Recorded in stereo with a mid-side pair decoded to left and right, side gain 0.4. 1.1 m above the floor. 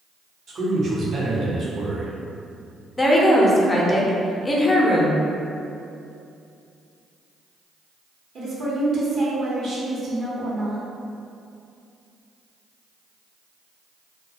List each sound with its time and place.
0.5 s a man speaking: 55° right, 1.0 m
3.0 s a woman speaking: 30° left, 0.6 m
8.3 s a woman speaking: 60° right, 0.9 m